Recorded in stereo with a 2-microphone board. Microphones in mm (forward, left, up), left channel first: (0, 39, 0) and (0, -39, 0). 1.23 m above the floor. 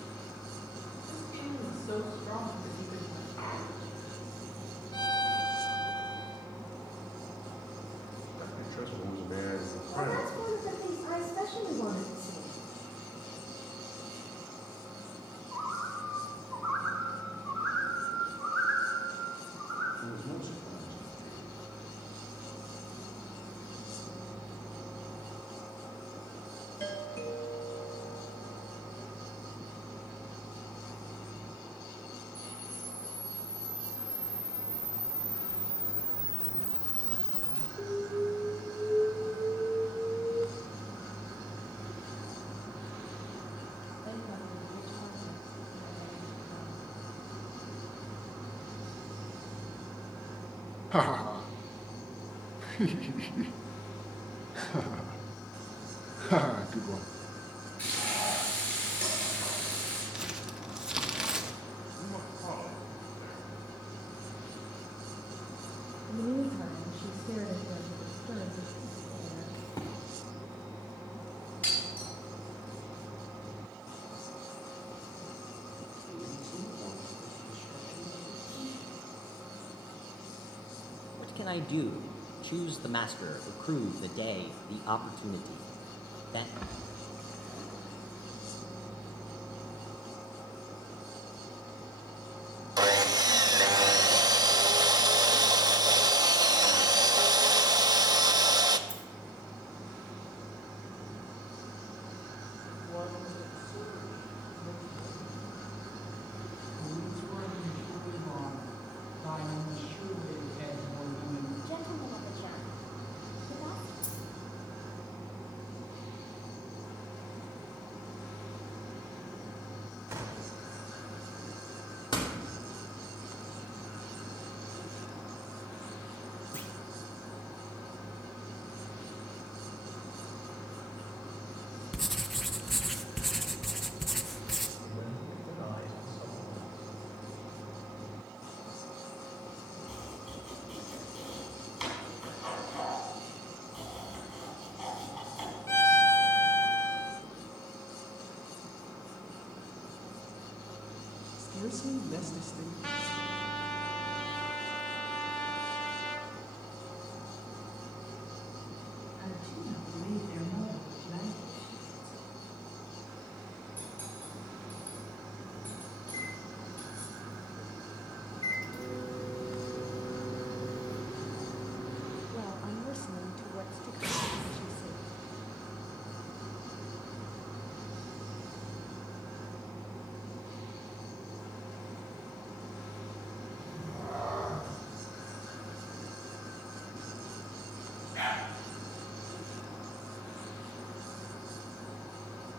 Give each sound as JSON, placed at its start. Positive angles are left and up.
{"t": 1.1, "sound": "a woman speaking", "side_deg": 40, "distance_m": 5.5}
{"t": 3.4, "sound": "a clunk", "side_deg": 40, "distance_m": 2.5}
{"t": 4.9, "sound": "a violin", "side_deg": 65, "distance_m": 0.6}
{"t": 8.4, "sound": "a man speaking", "side_deg": 60, "distance_m": 2.0}
{"t": 9.9, "sound": "a woman speaking", "side_deg": 75, "distance_m": 1.8}
{"t": 15.5, "sound": "a bird", "side_deg": 10, "distance_m": 2.5}
{"t": 20.0, "sound": "a man speaking", "side_deg": 80, "distance_m": 3.0}
{"t": 26.8, "sound": "a doorbell", "side_deg": 30, "distance_m": 2.0}
{"t": 32.4, "sound": "a camera shutter", "side_deg": 55, "distance_m": 3.0}
{"t": 37.8, "sound": "an alarm", "side_deg": 10, "distance_m": 4.0}
{"t": 44.0, "sound": "a woman speaking", "side_deg": 65, "distance_m": 1.7}
{"t": 50.9, "sound": "laughter", "side_deg": 5, "distance_m": 0.6}
{"t": 57.8, "sound": "frying", "side_deg": 15, "distance_m": 5.5}
{"t": 60.1, "sound": "crumpling", "side_deg": -10, "distance_m": 0.9}
{"t": 62.0, "sound": "a man speaking", "side_deg": 50, "distance_m": 1.4}
{"t": 66.1, "sound": "a woman speaking", "side_deg": -10, "distance_m": 1.1}
{"t": 69.5, "sound": "a crack", "side_deg": 60, "distance_m": 2.5}
{"t": 71.6, "sound": "breaking glass", "side_deg": 15, "distance_m": 6.5}
{"t": 76.1, "sound": "a man speaking", "side_deg": 5, "distance_m": 3.0}
{"t": 78.5, "sound": "whispering", "side_deg": 20, "distance_m": 7.0}
{"t": 81.2, "sound": "a man speaking", "side_deg": 80, "distance_m": 0.8}
{"t": 86.5, "sound": "a splash", "side_deg": 5, "distance_m": 1.0}
{"t": 92.8, "sound": "sawing", "side_deg": -55, "distance_m": 0.6}
{"t": 98.9, "sound": "a dropped coin", "side_deg": -30, "distance_m": 2.0}
{"t": 102.7, "sound": "a woman speaking", "side_deg": 40, "distance_m": 3.5}
{"t": 106.8, "sound": "a woman speaking", "side_deg": 5, "distance_m": 5.0}
{"t": 111.6, "sound": "a woman speaking", "side_deg": 60, "distance_m": 2.5}
{"t": 114.0, "sound": "a dropped coin", "side_deg": 65, "distance_m": 2.5}
{"t": 120.1, "sound": "a gunshot", "side_deg": -35, "distance_m": 1.1}
{"t": 122.1, "sound": "a door slam", "side_deg": 85, "distance_m": 2.5}
{"t": 126.5, "sound": "a clunk", "side_deg": 25, "distance_m": 1.2}
{"t": 131.9, "sound": "writing", "side_deg": 5, "distance_m": 0.6}
{"t": 134.8, "sound": "a man speaking", "side_deg": 55, "distance_m": 4.5}
{"t": 139.9, "sound": "chopping", "side_deg": 5, "distance_m": 6.0}
{"t": 145.7, "sound": "a violin", "side_deg": 35, "distance_m": 0.5}
{"t": 151.4, "sound": "a woman speaking", "side_deg": 5, "distance_m": 1.8}
{"t": 152.8, "sound": "a trumpet", "side_deg": 10, "distance_m": 1.5}
{"t": 159.2, "sound": "a woman speaking", "side_deg": 15, "distance_m": 6.0}
{"t": 163.8, "sound": "cutlery clinking", "side_deg": 25, "distance_m": 4.0}
{"t": 166.1, "sound": "a microwave", "side_deg": 55, "distance_m": 1.4}
{"t": 172.3, "sound": "a woman speaking", "side_deg": 10, "distance_m": 0.7}
{"t": 174.0, "sound": "an explosion", "side_deg": 0, "distance_m": 1.1}
{"t": 183.6, "sound": "a cat meowing", "side_deg": 5, "distance_m": 6.5}
{"t": 188.1, "sound": "a dog barking", "side_deg": 35, "distance_m": 5.5}